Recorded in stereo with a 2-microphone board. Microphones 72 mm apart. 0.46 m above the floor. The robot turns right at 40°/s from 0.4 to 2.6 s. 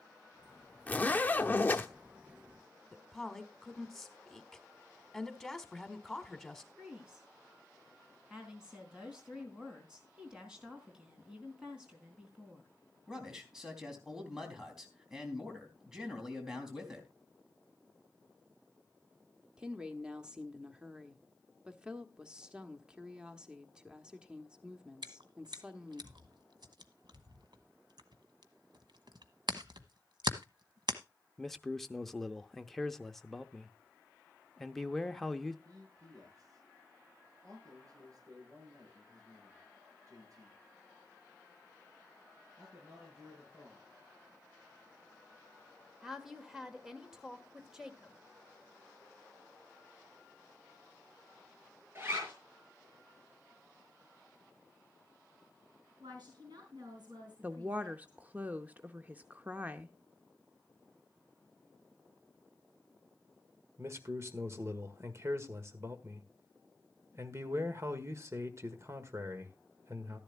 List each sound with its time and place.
0.9 s a zipper: 25° left (ahead or behind), 1.1 m
2.9 s a woman speaking: centre (ahead or behind), 1.5 m
6.8 s a woman speaking: 10° right (ahead or behind), 4 m
13.1 s a man speaking: 5° right (ahead or behind), 4 m
19.6 s a woman speaking: 10° right (ahead or behind), 1.1 m
25.0 s chewing: 85° right, 1.0 m
31.4 s a man speaking: 5° left (ahead or behind), 0.8 m
35.6 s a man speaking: 50° right (ahead or behind), 7 m
42.6 s a man speaking: 35° right (ahead or behind), 7 m
46.0 s a woman speaking: 5° right (ahead or behind), 1.8 m
52.0 s a zipper: 30° right (ahead or behind), 6 m
56.0 s a woman speaking: 75° right (ahead or behind), 5 m
57.4 s a woman speaking: 20° right (ahead or behind), 0.7 m
63.8 s a man speaking: 40° right (ahead or behind), 1.6 m